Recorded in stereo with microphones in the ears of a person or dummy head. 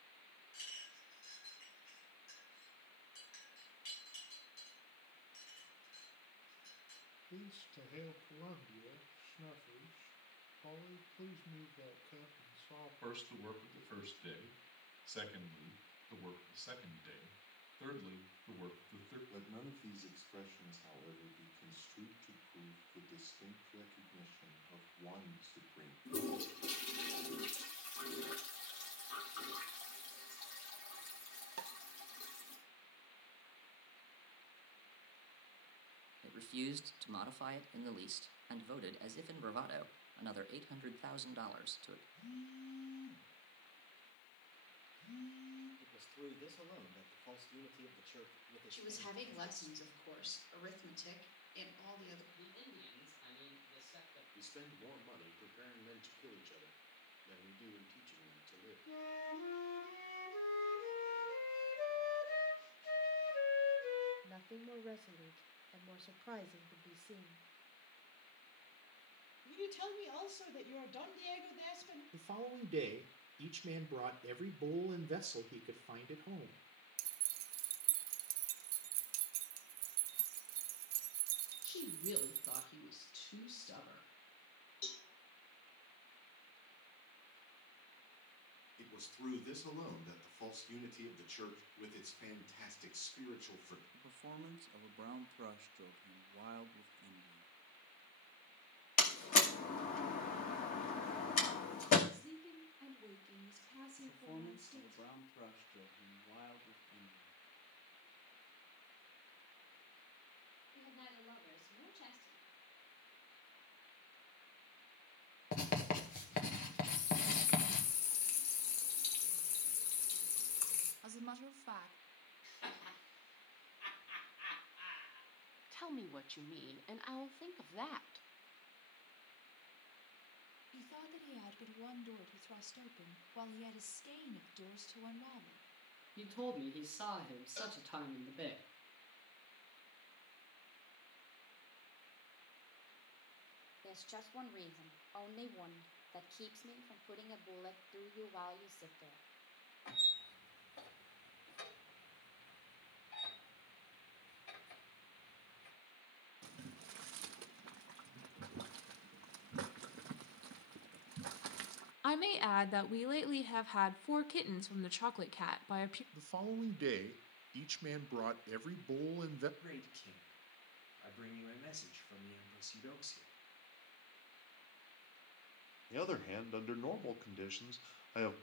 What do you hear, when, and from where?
0.5 s a clink: 75° left (ahead or behind), 6 m
7.3 s a man speaking: 45° left (ahead or behind), 1.6 m
13.0 s a man speaking: 5° left (ahead or behind), 2.5 m
19.3 s a man speaking: 20° left (ahead or behind), 3 m
26.1 s a toilet flushing: 70° left (ahead or behind), 2.5 m
31.6 s a pop: 50° right (ahead or behind), 0.6 m
36.2 s a man speaking: 60° right (ahead or behind), 0.8 m
42.1 s a phone buzzing: 60° left (ahead or behind), 2.5 m
45.8 s a man speaking: 35° left (ahead or behind), 2.5 m
48.7 s a woman speaking: 65° left (ahead or behind), 4.5 m
52.3 s a man speaking: 75° left (ahead or behind), 4.5 m
54.3 s a man speaking: 35° left (ahead or behind), 3.5 m
58.9 s a flute: 55° left (ahead or behind), 6.5 m
64.2 s a woman speaking: centre (ahead or behind), 1.0 m
69.5 s a woman speaking: 40° left (ahead or behind), 2.5 m
72.1 s a man speaking: 45° right (ahead or behind), 0.8 m
77.0 s keys jangling: 50° right (ahead or behind), 0.8 m
81.6 s a woman speaking: 70° left (ahead or behind), 1.8 m
84.8 s a cowbell: 75° left (ahead or behind), 2.5 m
88.8 s a man speaking: 55° left (ahead or behind), 4 m
93.9 s a man speaking: 50° right (ahead or behind), 0.7 m
99.0 s a door slam: 40° left (ahead or behind), 1.3 m
102.1 s a woman speaking: 10° left (ahead or behind), 3.5 m
104.0 s a man speaking: 45° left (ahead or behind), 1.4 m
110.8 s a woman speaking: 85° left, 5 m
115.5 s writing: 50° left (ahead or behind), 1.6 m
116.9 s a running tap: 50° left (ahead or behind), 1.5 m
121.0 s a woman speaking: 60° right (ahead or behind), 0.7 m
122.4 s laughter: 80° left, 5.5 m
125.7 s a woman speaking: 5° left (ahead or behind), 0.6 m
130.7 s a woman speaking: 85° left, 1.3 m
136.2 s a man speaking: 5° right (ahead or behind), 2.5 m
137.6 s a cowbell: 45° left (ahead or behind), 2.5 m
143.8 s a woman speaking: 15° left (ahead or behind), 0.9 m
149.8 s a squeak: 60° left (ahead or behind), 1.9 m
156.4 s boiling: 70° right (ahead or behind), 0.6 m
162.0 s a woman speaking: 55° left (ahead or behind), 0.6 m
166.1 s a man speaking: 75° right (ahead or behind), 0.6 m
169.6 s a man speaking: 85° left, 2 m
175.9 s a man speaking: 35° left (ahead or behind), 0.9 m